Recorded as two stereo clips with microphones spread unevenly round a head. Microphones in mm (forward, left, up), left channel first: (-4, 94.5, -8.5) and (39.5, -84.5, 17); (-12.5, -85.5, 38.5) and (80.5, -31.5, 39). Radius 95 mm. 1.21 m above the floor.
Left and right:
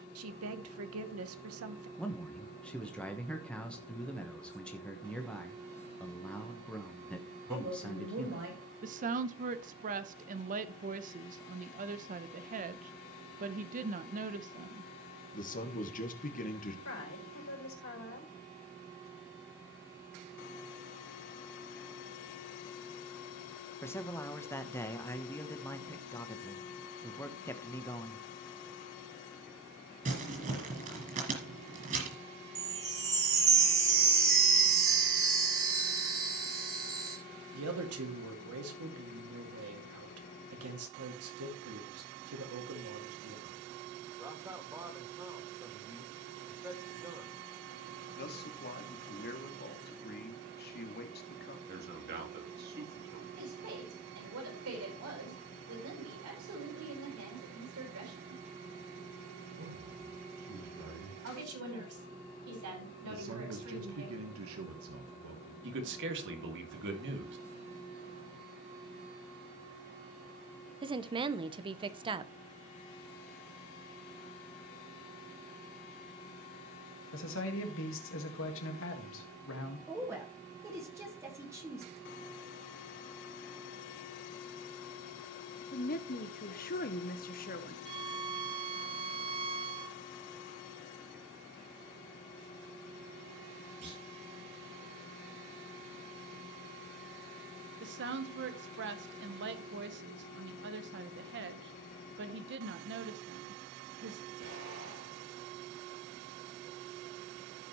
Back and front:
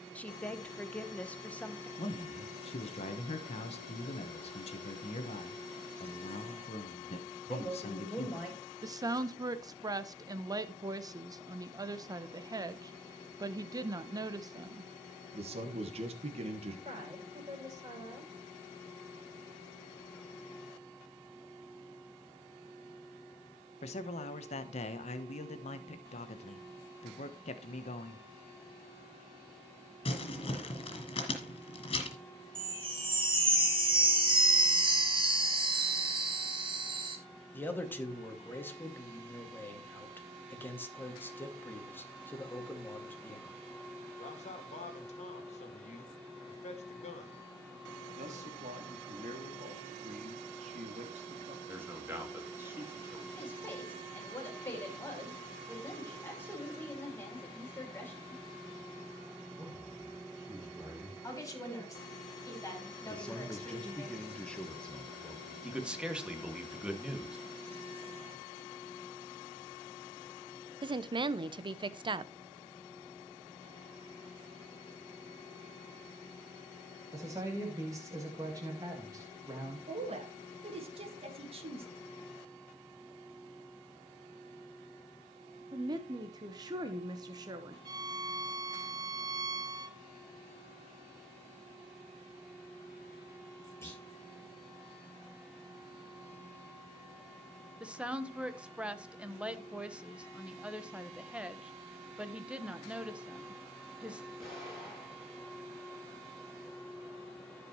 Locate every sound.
0.1 s a woman speaking: 70° right, 0.9 m
2.0 s a man speaking: 175° right, 1.2 m
7.5 s a woman speaking: 60° right, 6.5 m
8.8 s a woman speaking: 25° right, 0.7 m
15.3 s a man speaking: 65° left, 1.3 m
16.9 s a woman speaking: 95° left, 4 m
23.8 s a man speaking: straight behind, 0.9 m
30.1 s crumpling: 120° right, 2.5 m
32.5 s a chime: 10° right, 3 m
37.5 s a man speaking: 80° right, 2 m
44.2 s a man speaking: 155° right, 2.0 m
48.1 s a man speaking: 65° left, 1.8 m
51.7 s a man speaking: 40° right, 2.5 m
53.4 s a woman speaking: 80° right, 4 m
59.5 s a man speaking: 65° right, 6 m
61.2 s a woman speaking: 85° right, 5 m
63.1 s a man speaking: 70° right, 1.2 m
65.6 s a man speaking: 50° right, 1.9 m
70.8 s a woman speaking: 10° right, 0.7 m
77.1 s a man speaking: 100° left, 1.8 m
79.9 s a woman speaking: straight ahead, 2.0 m
85.7 s a woman speaking: 80° left, 0.7 m
87.8 s a violin: 20° right, 0.9 m
93.8 s a clunk: 85° right, 7.5 m
97.8 s a woman speaking: 50° right, 1.2 m
104.4 s an explosion: 60° right, 8.5 m